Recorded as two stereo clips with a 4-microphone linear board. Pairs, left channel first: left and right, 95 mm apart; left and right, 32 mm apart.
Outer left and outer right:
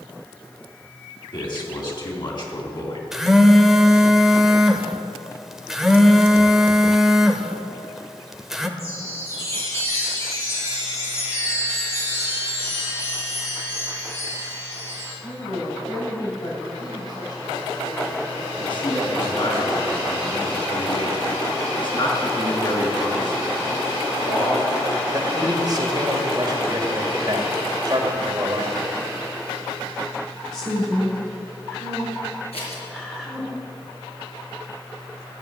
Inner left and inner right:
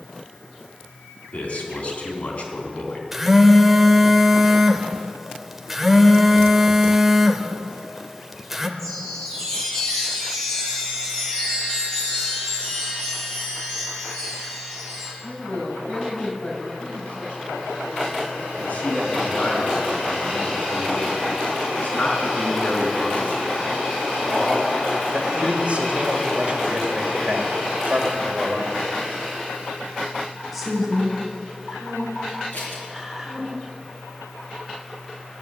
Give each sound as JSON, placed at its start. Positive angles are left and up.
{"t": 1.3, "sound": "a man speaking", "side_deg": 50, "distance_m": 3.5}
{"t": 3.1, "sound": "a phone buzzing", "side_deg": -5, "distance_m": 0.9}
{"t": 8.8, "sound": "a chime", "side_deg": 25, "distance_m": 5.5}
{"t": 15.2, "sound": "a woman speaking", "side_deg": 45, "distance_m": 2.5}
{"t": 18.6, "sound": "a man speaking", "side_deg": 55, "distance_m": 3.5}
{"t": 25.1, "sound": "a man speaking", "side_deg": -40, "distance_m": 2.0}
{"t": 30.5, "sound": "a woman speaking", "side_deg": 5, "distance_m": 4.5}
{"t": 32.5, "sound": "scissors", "side_deg": 75, "distance_m": 5.0}